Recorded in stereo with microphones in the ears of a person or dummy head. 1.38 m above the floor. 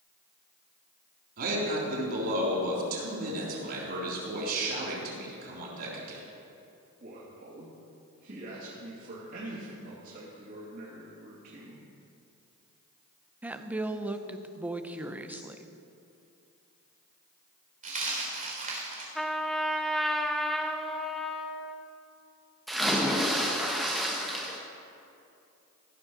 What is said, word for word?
I had not been below above two minutes when I heard his voice shouting to me to come on deck again. He asked me for anything outside the ordinary routine. Aunt Bill looked at the boy curiously.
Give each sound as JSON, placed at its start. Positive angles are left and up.
{"t": 1.4, "sound": "a man speaking", "side_deg": -50, "distance_m": 3.5}
{"t": 7.0, "sound": "a man speaking", "side_deg": -45, "distance_m": 2.5}
{"t": 13.4, "sound": "a woman speaking", "side_deg": -5, "distance_m": 0.5}
{"t": 17.8, "sound": "a dropped coin", "side_deg": -40, "distance_m": 1.9}
{"t": 19.1, "sound": "a trumpet", "side_deg": 0, "distance_m": 0.7}
{"t": 22.7, "sound": "a splash", "side_deg": 0, "distance_m": 1.2}